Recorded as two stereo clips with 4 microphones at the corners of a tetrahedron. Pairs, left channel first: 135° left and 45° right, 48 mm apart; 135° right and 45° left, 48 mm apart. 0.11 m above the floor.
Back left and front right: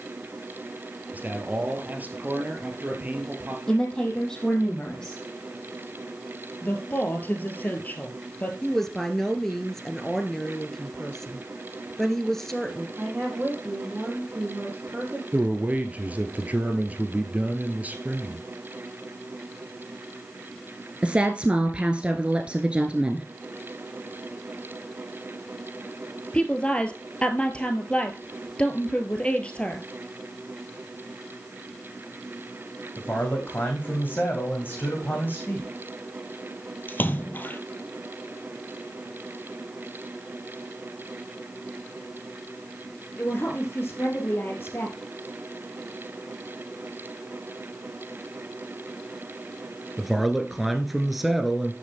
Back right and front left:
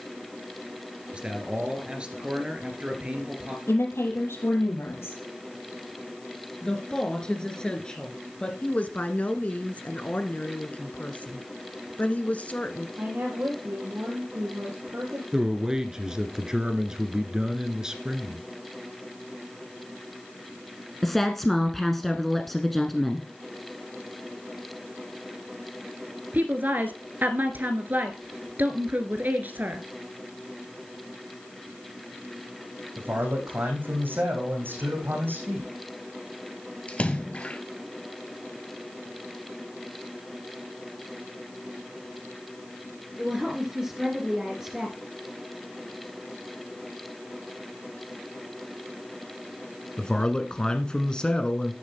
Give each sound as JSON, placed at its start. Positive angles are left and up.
{"t": 1.1, "sound": "a man speaking", "azimuth_deg": -15, "distance_m": 2.0}
{"t": 3.7, "sound": "a woman speaking", "azimuth_deg": -150, "distance_m": 3.5}
{"t": 6.6, "sound": "a woman speaking", "azimuth_deg": 160, "distance_m": 2.5}
{"t": 8.6, "sound": "a woman speaking", "azimuth_deg": -155, "distance_m": 1.4}
{"t": 13.0, "sound": "a woman speaking", "azimuth_deg": 5, "distance_m": 3.5}
{"t": 15.3, "sound": "a man speaking", "azimuth_deg": -20, "distance_m": 1.4}
{"t": 21.0, "sound": "a woman speaking", "azimuth_deg": -55, "distance_m": 1.1}
{"t": 26.3, "sound": "a woman speaking", "azimuth_deg": 80, "distance_m": 1.6}
{"t": 33.0, "sound": "a man speaking", "azimuth_deg": 90, "distance_m": 5.0}
{"t": 36.9, "sound": "a splash", "azimuth_deg": 165, "distance_m": 0.8}
{"t": 43.2, "sound": "a woman speaking", "azimuth_deg": 120, "distance_m": 2.0}
{"t": 50.0, "sound": "a man speaking", "azimuth_deg": -130, "distance_m": 1.2}